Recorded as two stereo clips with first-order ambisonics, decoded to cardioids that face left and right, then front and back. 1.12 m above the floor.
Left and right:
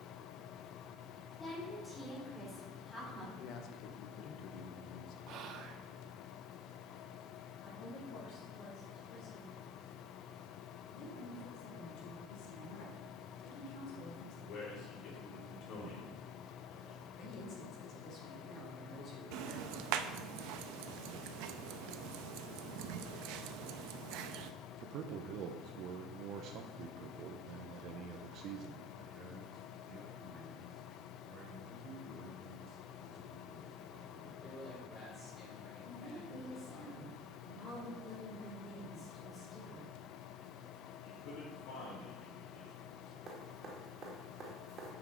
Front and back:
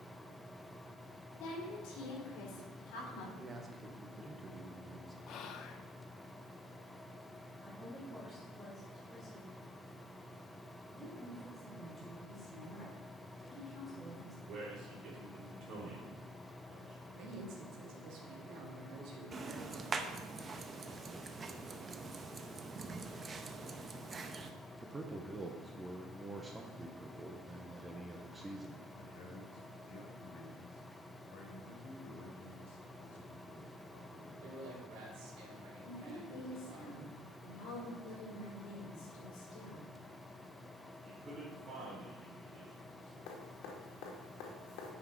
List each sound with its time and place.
1.4 s a woman speaking: 15° left, 3 m
3.4 s a man speaking: 110° left, 1.1 m
5.3 s whispering: 45° right, 0.9 m
7.6 s a woman speaking: 90° left, 2.5 m
10.9 s a woman speaking: 85° left, 3 m
14.5 s a man speaking: 130° left, 3.5 m
17.1 s a man speaking: 145° left, 2.5 m
19.3 s ticking: 110° right, 0.6 m
24.8 s a man speaking: 105° right, 0.7 m
28.9 s a man speaking: 25° right, 2 m
34.4 s a man speaking: 170° left, 4 m
35.8 s a woman speaking: 20° left, 4.5 m
41.0 s a man speaking: 110° left, 3.5 m
43.3 s dripping: 25° right, 1.8 m